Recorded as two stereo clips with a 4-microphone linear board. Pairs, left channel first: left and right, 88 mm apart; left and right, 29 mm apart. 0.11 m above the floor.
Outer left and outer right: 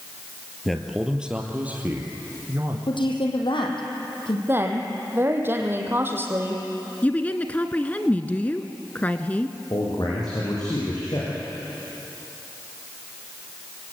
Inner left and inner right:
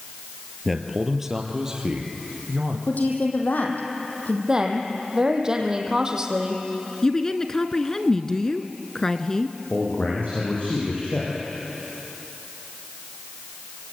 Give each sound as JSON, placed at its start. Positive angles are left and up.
{"t": 0.7, "sound": "a man speaking", "side_deg": 5, "distance_m": 2.5}
{"t": 2.9, "sound": "a woman speaking", "side_deg": 75, "distance_m": 4.5}
{"t": 4.5, "sound": "a woman speaking", "side_deg": -25, "distance_m": 3.5}
{"t": 7.0, "sound": "a woman speaking", "side_deg": 20, "distance_m": 1.1}
{"t": 9.7, "sound": "a man speaking", "side_deg": 50, "distance_m": 6.0}